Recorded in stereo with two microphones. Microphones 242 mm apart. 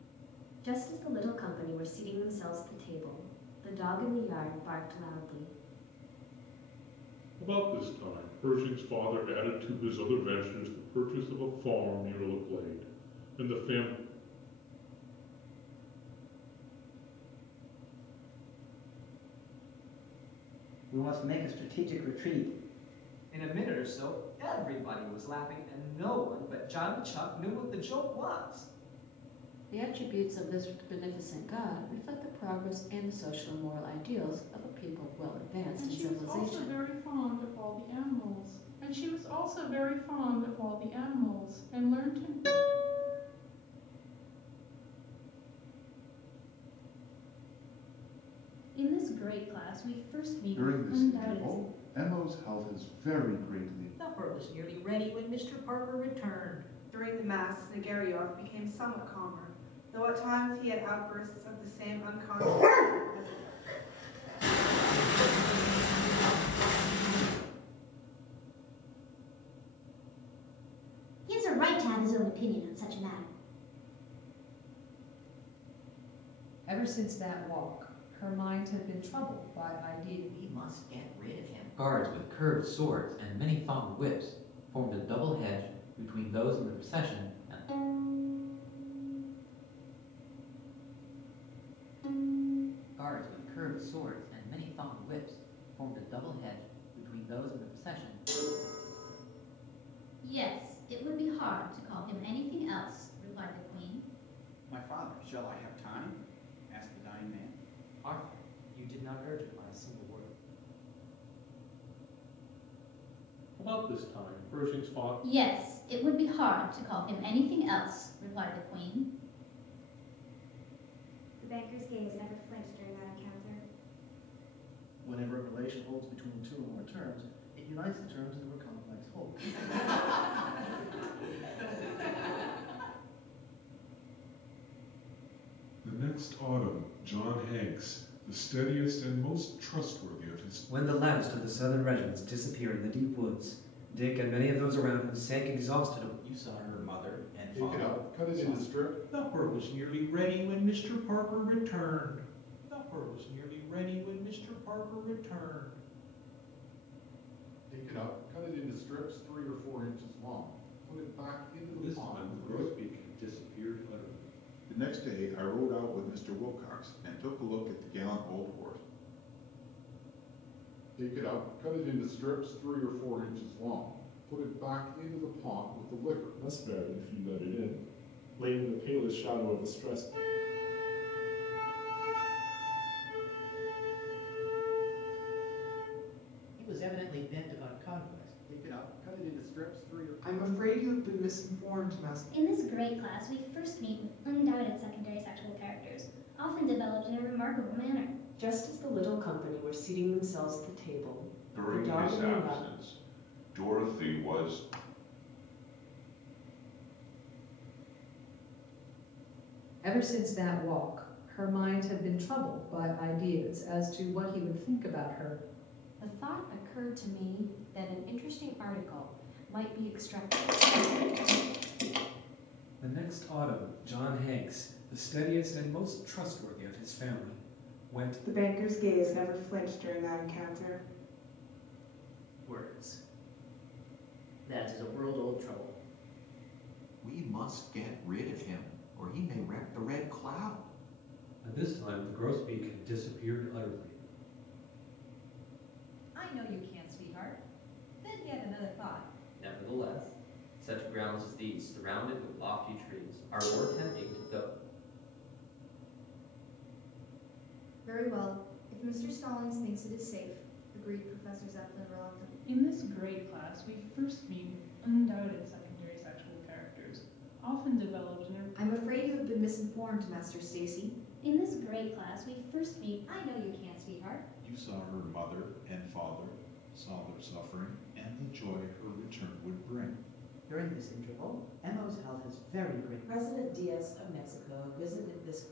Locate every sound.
0.6 s a woman speaking: 30° left (ahead or behind), 1.9 m
7.4 s a man speaking: 30° right (ahead or behind), 2.5 m
20.9 s a man speaking: 15° left (ahead or behind), 1.1 m
23.3 s a man speaking: 5° left (ahead or behind), 1.8 m
29.7 s a woman speaking: 5° left (ahead or behind), 1.2 m
35.8 s a woman speaking: 25° left (ahead or behind), 1.2 m
38.8 s a woman speaking: 5° right (ahead or behind), 1.0 m
42.5 s a guitar: 55° left (ahead or behind), 1.3 m
48.8 s a woman speaking: 20° left (ahead or behind), 1.1 m
50.6 s a man speaking: 20° right (ahead or behind), 0.9 m
54.0 s a man speaking: 5° right (ahead or behind), 1.5 m
56.9 s a woman speaking: 15° right (ahead or behind), 1.9 m
62.4 s a dog barking: 15° right (ahead or behind), 1.3 m
64.4 s breathing: 55° left (ahead or behind), 0.8 m
71.3 s a woman speaking: 15° left (ahead or behind), 1.7 m
76.7 s a woman speaking: 30° left (ahead or behind), 1.2 m
80.3 s a man speaking: 5° right (ahead or behind), 1.8 m
81.8 s a man speaking: 20° right (ahead or behind), 1.6 m
87.7 s a violin: 20° right (ahead or behind), 1.4 m
93.0 s a man speaking: 15° left (ahead or behind), 1.0 m
98.3 s a chime: 20° right (ahead or behind), 0.7 m
100.2 s a woman speaking: 55° left (ahead or behind), 1.6 m
104.7 s a man speaking: 30° left (ahead or behind), 1.1 m
108.0 s a man speaking: 25° right (ahead or behind), 1.3 m
113.6 s a man speaking: 20° left (ahead or behind), 1.2 m
115.2 s a woman speaking: 25° right (ahead or behind), 1.0 m
121.4 s a woman speaking: 15° right (ahead or behind), 2 m
125.0 s a man speaking: 5° left (ahead or behind), 1.2 m
129.4 s laughter: centre (ahead or behind), 1.7 m
135.8 s a man speaking: 40° left (ahead or behind), 1.9 m
140.7 s a man speaking: 5° right (ahead or behind), 1.0 m
146.2 s a man speaking: 20° right (ahead or behind), 1.5 m
147.5 s a man speaking: 30° left (ahead or behind), 1.7 m
149.1 s a man speaking: 35° left (ahead or behind), 1.3 m
152.7 s a man speaking: 25° right (ahead or behind), 1.1 m
157.7 s a man speaking: 5° right (ahead or behind), 1.8 m
161.7 s a man speaking: 35° left (ahead or behind), 1.8 m
164.7 s a man speaking: 20° left (ahead or behind), 1.1 m
171.0 s a man speaking: 5° left (ahead or behind), 2 m
176.4 s a man speaking: 20° left (ahead or behind), 1.7 m
180.1 s a flute: 25° right (ahead or behind), 0.8 m
186.6 s a man speaking: 30° right (ahead or behind), 1.5 m
188.5 s a man speaking: 15° left (ahead or behind), 1.4 m
190.2 s a woman speaking: 15° right (ahead or behind), 1.8 m
192.3 s a woman speaking: 35° left (ahead or behind), 1.3 m
198.4 s a woman speaking: 20° right (ahead or behind), 1.6 m
201.6 s a man speaking: 20° right (ahead or behind), 1.5 m
204.7 s crushing: 50° left (ahead or behind), 0.9 m
209.8 s a woman speaking: 10° left (ahead or behind), 2 m
216.0 s a woman speaking: 10° right (ahead or behind), 0.9 m
220.3 s a rattle: 35° right (ahead or behind), 0.6 m
222.8 s a man speaking: 15° left (ahead or behind), 0.9 m
228.2 s a woman speaking: 20° left (ahead or behind), 1.8 m
232.5 s a man speaking: 10° right (ahead or behind), 1.5 m
237.0 s a man speaking: 5° left (ahead or behind), 1.5 m
241.4 s a man speaking: 20° right (ahead or behind), 2.0 m
246.2 s a woman speaking: 10° left (ahead or behind), 1.1 m
249.4 s a man speaking: 40° left (ahead or behind), 1.9 m
253.4 s a chime: 20° left (ahead or behind), 0.7 m
257.9 s a woman speaking: 10° right (ahead or behind), 2.5 m
262.4 s a woman speaking: 20° right (ahead or behind), 1.1 m
268.6 s a woman speaking: 20° right (ahead or behind), 2.5 m
271.2 s a woman speaking: 25° right (ahead or behind), 1.1 m
273.1 s a woman speaking: 5° left (ahead or behind), 1.4 m
274.4 s a man speaking: 35° right (ahead or behind), 1.2 m
280.5 s a man speaking: 25° right (ahead or behind), 1.9 m
283.1 s a woman speaking: 15° right (ahead or behind), 2 m